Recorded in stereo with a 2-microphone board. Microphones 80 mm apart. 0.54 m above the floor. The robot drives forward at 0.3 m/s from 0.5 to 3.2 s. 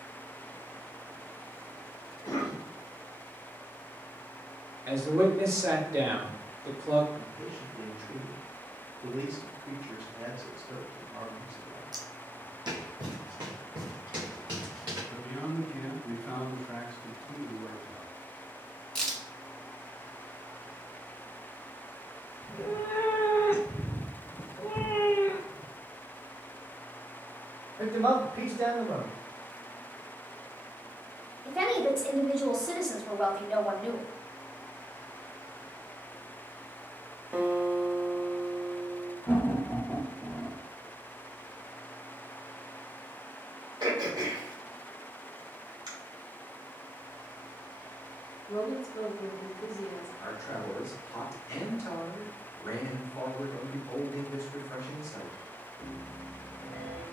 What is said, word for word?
As the witness sat down, the clerk patiently entreated, release the creature's heads exposed in arms of life. But beyond the camp, we found the tracks completely wiped out. Picked them up and pieced down the road. If any of its individual citizens were wealthy, no one knew. Romans filled with enthusiasm. Our travelers, hot and tired, ran forward on beholding this refreshing sight.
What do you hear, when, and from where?
2.2 s a cough: 55° left (ahead or behind), 1.2 m
4.9 s a man speaking: 35° right (ahead or behind), 1.0 m
7.2 s a man speaking: 20° right (ahead or behind), 0.8 m
11.9 s footsteps: 60° right (ahead or behind), 1.0 m; by 15.0 s 65° right (ahead or behind), 2.5 m
15.1 s a man speaking: 10° left (ahead or behind), 0.9 m
18.9 s a crack: 10° left (ahead or behind), 1.0 m
22.4 s a cat meowing: 30° left (ahead or behind), 0.5 m
27.8 s a man speaking: 35° right (ahead or behind), 1.8 m
31.4 s a woman speaking: 10° right (ahead or behind), 0.9 m
37.3 s a guitar: 20° right (ahead or behind), 0.5 m
39.3 s laughter: 20° right (ahead or behind), 1.2 m
43.8 s throat clearing: 65° right (ahead or behind), 1.2 m
48.5 s a woman speaking: 45° left (ahead or behind), 1.1 m
50.2 s a man speaking: 35° left (ahead or behind), 1.4 m
55.8 s a piano: 5° left (ahead or behind), 1.6 m